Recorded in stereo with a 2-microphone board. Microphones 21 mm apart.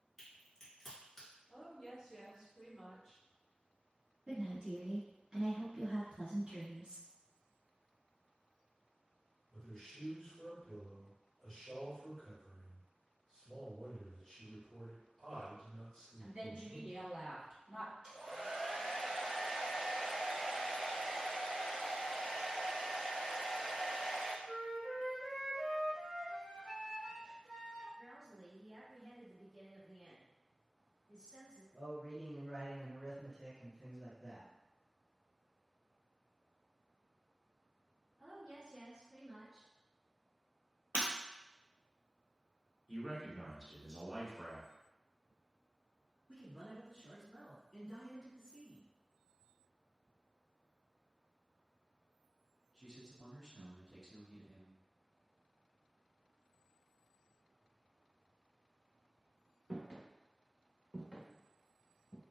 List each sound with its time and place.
0.2 s a crack: 10° left (ahead or behind), 1.7 m
1.5 s a woman speaking: 20° right (ahead or behind), 1.7 m
4.3 s a woman speaking: 40° right (ahead or behind), 1.4 m
9.5 s a man speaking: 5° left (ahead or behind), 1.9 m
16.2 s a woman speaking: 35° right (ahead or behind), 1.8 m
18.0 s a hair dryer: 25° right (ahead or behind), 1.4 m
24.4 s a flute: 25° right (ahead or behind), 1.9 m
28.0 s a woman speaking: 20° right (ahead or behind), 1.9 m
31.7 s a man speaking: 25° left (ahead or behind), 1.4 m
38.2 s a woman speaking: 40° right (ahead or behind), 1.4 m
40.9 s breaking glass: 70° right (ahead or behind), 0.9 m
42.9 s a man speaking: 5° right (ahead or behind), 1.5 m
46.3 s a man speaking: 15° right (ahead or behind), 1.2 m
52.7 s a man speaking: centre (ahead or behind), 1.1 m
59.7 s footsteps: 35° right (ahead or behind), 0.8 m; by 62.2 s 55° left (ahead or behind), 1.0 m